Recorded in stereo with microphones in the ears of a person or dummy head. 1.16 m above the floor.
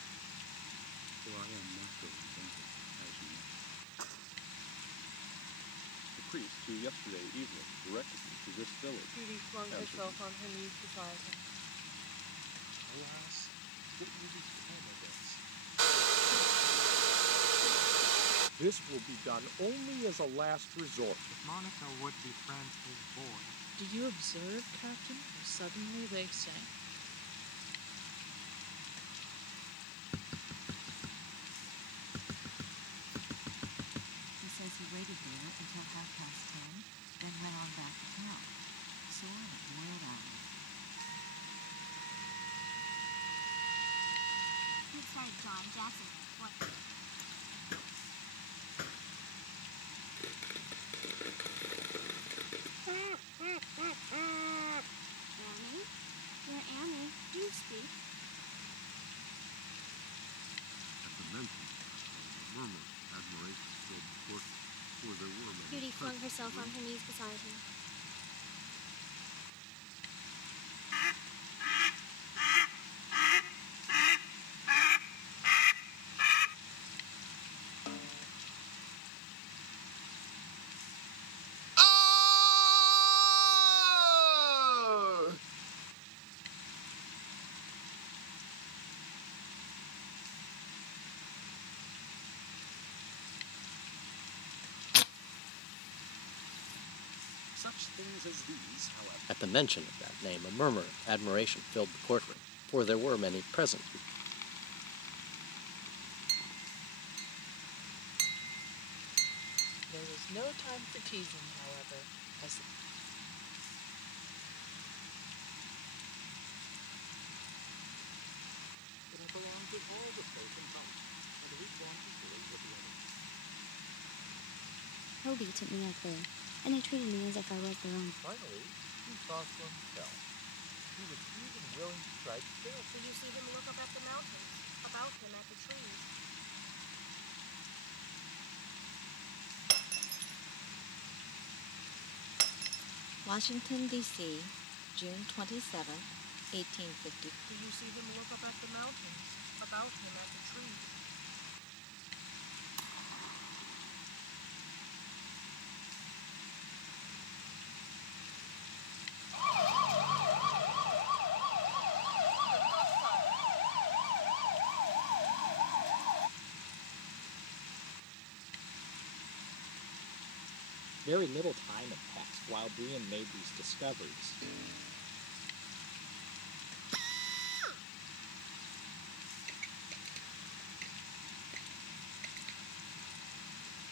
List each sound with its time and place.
1.2 s a man speaking: 30° right (ahead or behind)
4.0 s breaking glass: 75° right (ahead or behind)
6.2 s a man speaking: 40° left (ahead or behind)
9.2 s a woman speaking: centre (ahead or behind)
12.9 s a man speaking: 70° right (ahead or behind)
15.8 s a hair dryer: 70° right (ahead or behind)
18.6 s a man speaking: 45° right (ahead or behind)
21.3 s a man speaking: 20° left (ahead or behind)
23.8 s a woman speaking: 50° right (ahead or behind)
30.1 s tapping: 20° right (ahead or behind)
34.4 s a woman speaking: 55° right (ahead or behind)
41.0 s a trumpet: 45° right (ahead or behind)
44.9 s a woman speaking: 80° right
46.6 s a door slam: 50° left (ahead or behind)
50.2 s a pop: 15° left (ahead or behind)
52.9 s laughter: 30° right (ahead or behind)
55.4 s a woman speaking: 75° right (ahead or behind)
61.0 s a man speaking: 75° right (ahead or behind)
65.7 s a woman speaking: 5° right (ahead or behind)
70.9 s a scream: 60° left (ahead or behind)
77.9 s a snare drum: 80° left
81.8 s a scream: 80° right
94.9 s tearing paper: 60° left (ahead or behind)
97.6 s a man speaking: 85° right
99.3 s a man speaking: 25° left (ahead or behind)
104.1 s frying: 20° left (ahead or behind)
106.3 s a clink: 85° right
109.9 s a woman speaking: 35° left (ahead or behind)
119.1 s a man speaking: 80° right
125.2 s a woman speaking: 60° left (ahead or behind)
128.2 s a man speaking: 10° right (ahead or behind)
132.9 s a woman speaking: 80° right
139.7 s breaking glass: 60° right (ahead or behind)
143.2 s a woman speaking: 25° left (ahead or behind)
147.5 s a woman speaking: 85° right
152.8 s a gunshot: 85° right
159.3 s a siren: 75° left (ahead or behind); by 166.3 s 65° left (ahead or behind)
171.1 s a man speaking: 40° right (ahead or behind)
174.4 s a piano: 75° right (ahead or behind)
176.9 s a drill: 70° right (ahead or behind)
179.4 s a pop: 50° right (ahead or behind)